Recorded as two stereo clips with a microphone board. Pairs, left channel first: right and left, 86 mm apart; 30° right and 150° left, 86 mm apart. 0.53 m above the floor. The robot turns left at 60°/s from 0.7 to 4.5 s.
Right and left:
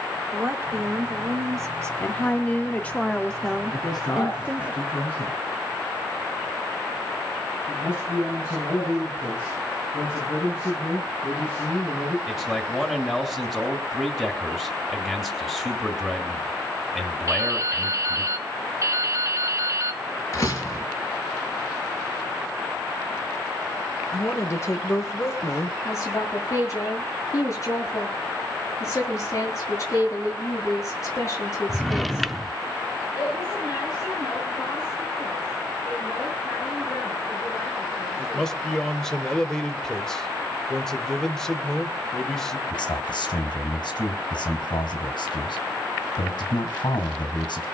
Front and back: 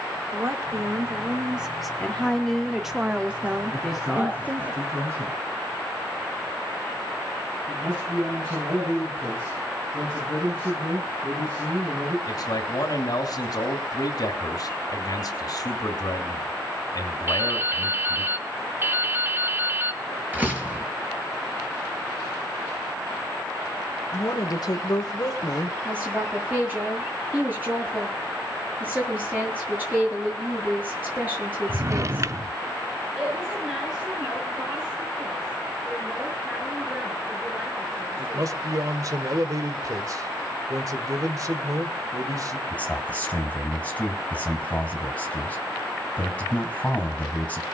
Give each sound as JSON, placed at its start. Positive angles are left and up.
{"t": 0.3, "sound": "a woman speaking", "azimuth_deg": 130, "distance_m": 1.6}
{"t": 2.0, "sound": "a woman speaking", "azimuth_deg": -80, "distance_m": 0.9}
{"t": 3.7, "sound": "a man speaking", "azimuth_deg": -110, "distance_m": 4.5}
{"t": 7.7, "sound": "a man speaking", "azimuth_deg": -150, "distance_m": 8.0}
{"t": 12.3, "sound": "a man speaking", "azimuth_deg": 0, "distance_m": 3.0}
{"t": 17.3, "sound": "dripping", "azimuth_deg": 105, "distance_m": 1.1}
{"t": 20.3, "sound": "a door slam", "azimuth_deg": -140, "distance_m": 5.5}
{"t": 24.1, "sound": "a woman speaking", "azimuth_deg": -45, "distance_m": 1.7}
{"t": 25.9, "sound": "a woman speaking", "azimuth_deg": -140, "distance_m": 7.5}
{"t": 31.7, "sound": "a drawer", "azimuth_deg": 180, "distance_m": 0.6}
{"t": 33.2, "sound": "a woman speaking", "azimuth_deg": -135, "distance_m": 7.5}
{"t": 38.2, "sound": "a man speaking", "azimuth_deg": -175, "distance_m": 1.5}
{"t": 42.7, "sound": "a man speaking", "azimuth_deg": -105, "distance_m": 3.0}